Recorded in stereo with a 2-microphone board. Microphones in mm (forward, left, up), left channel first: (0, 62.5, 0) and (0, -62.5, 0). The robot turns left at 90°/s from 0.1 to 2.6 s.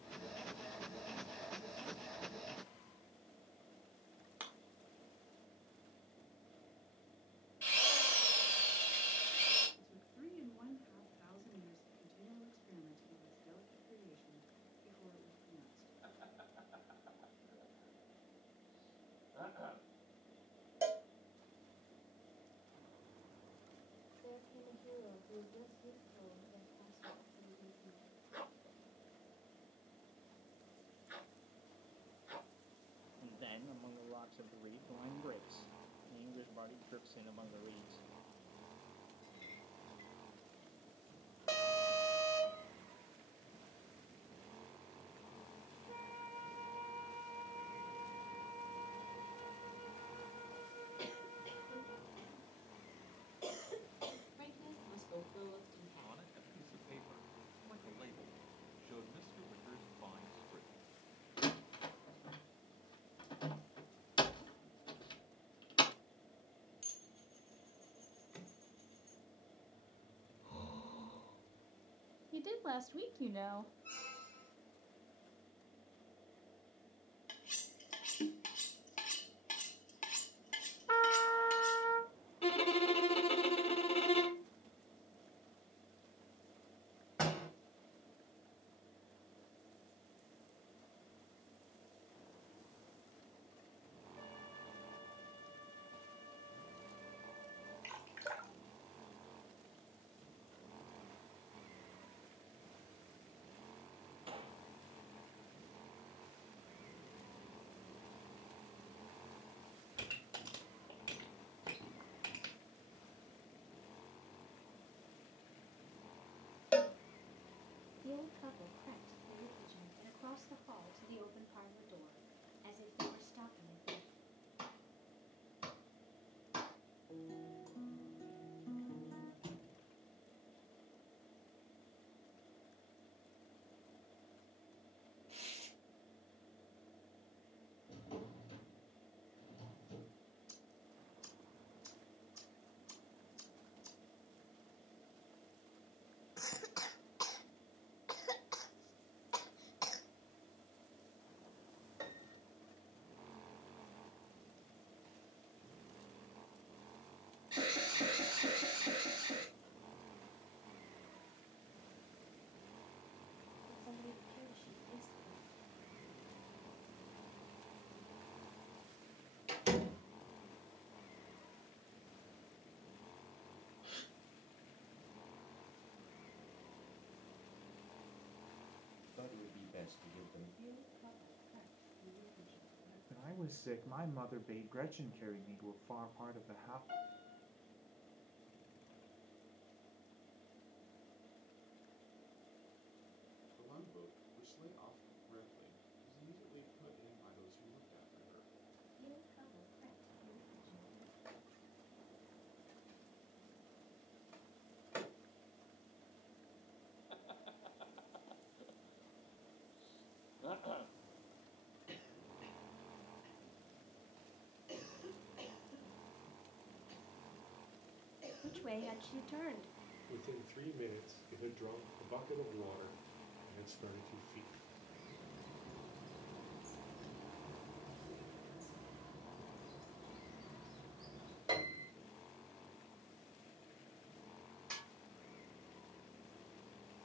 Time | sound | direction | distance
4.4 | a clap | 10° right (ahead or behind) | 1.6 m
7.6 | a drill | 15° left (ahead or behind) | 3 m
9.8 | a woman speaking | centre (ahead or behind) | 1.9 m
16.0 | laughter | 30° right (ahead or behind) | 5 m
20.8 | a cowbell | 20° right (ahead or behind) | 1.2 m
24.2 | a woman speaking | 30° left (ahead or behind) | 3 m
27.0 | a zipper | 20° right (ahead or behind) | 3.5 m
33.2 | a man speaking | 40° right (ahead or behind) | 0.6 m
39.2 | a clink | 35° right (ahead or behind) | 3.5 m
41.5 | an alarm | 25° left (ahead or behind) | 1.7 m
45.9 | a flute | 60° right (ahead or behind) | 1.0 m
51.0 | a cough | 25° left (ahead or behind) | 4.5 m
54.4 | a woman speaking | 35° left (ahead or behind) | 1.9 m
56.0 | a man speaking | 10° right (ahead or behind) | 0.9 m
61.4 | a door slam | 35° left (ahead or behind) | 0.6 m
66.8 | dishes clattering | 50° right (ahead or behind) | 1.6 m
68.3 | a microwave | centre (ahead or behind) | 1.8 m
69.7 | breathing | 55° left (ahead or behind) | 1.2 m
72.3 | a woman speaking | 25° right (ahead or behind) | 0.8 m
73.8 | a squeak | 15° left (ahead or behind) | 2.5 m
77.3 | cutlery clinking | 70° left (ahead or behind) | 0.6 m
80.9 | a trumpet | 25° left (ahead or behind) | 1.0 m
82.4 | a violin | 45° left (ahead or behind) | 0.7 m
87.2 | a door slam | 5° left (ahead or behind) | 3.5 m
94.2 | a flute | 5° left (ahead or behind) | 4.5 m
97.8 | dripping | 20° right (ahead or behind) | 2.0 m
104.3 | a gunshot | 40° right (ahead or behind) | 0.5 m
110.0 | a pop | 35° right (ahead or behind) | 1.6 m
116.7 | a cowbell | 10° left (ahead or behind) | 0.7 m
118.0 | a woman speaking | 25° right (ahead or behind) | 1.5 m
123.0 | a clap | 45° right (ahead or behind) | 5 m
127.1 | a guitar | 25° left (ahead or behind) | 1.7 m
129.4 | a thud | 40° right (ahead or behind) | 2.0 m
135.3 | tearing paper | 50° right (ahead or behind) | 1.5 m
137.9 | a drawer | 40° left (ahead or behind) | 2 m
140.5 | ticking | 25° right (ahead or behind) | 2 m
146.4 | a cough | 25° left (ahead or behind) | 0.7 m
152.0 | a piano | 25° right (ahead or behind) | 1.3 m
157.5 | an alarm | 35° right (ahead or behind) | 1.4 m
163.7 | a woman speaking | 5° left (ahead or behind) | 4.5 m
169.5 | a door slam | 55° right (ahead or behind) | 2 m
173.8 | a gasp | 40° left (ahead or behind) | 1.8 m
179.0 | a man speaking | 60° left (ahead or behind) | 1.2 m
180.6 | a woman speaking | 55° right (ahead or behind) | 1.3 m
183.1 | a man speaking | 15° right (ahead or behind) | 0.9 m
186.9 | a piano | 60° right (ahead or behind) | 3.5 m
193.6 | a man speaking | 35° left (ahead or behind) | 4 m
199.0 | a woman speaking | 40° right (ahead or behind) | 3.5 m
201.2 | a microwave | 20° right (ahead or behind) | 2.5 m
207.1 | laughter | 50° left (ahead or behind) | 0.7 m
211.9 | a cough | 20° right (ahead or behind) | 3 m
218.4 | a woman speaking | 5° left (ahead or behind) | 1.5 m
220.1 | a man speaking | 60° right (ahead or behind) | 1.6 m
224.5 | a bird | 30° right (ahead or behind) | 4 m
231.5 | a piano | 30° right (ahead or behind) | 2.5 m
234.7 | a snare drum | 10° left (ahead or behind) | 3.5 m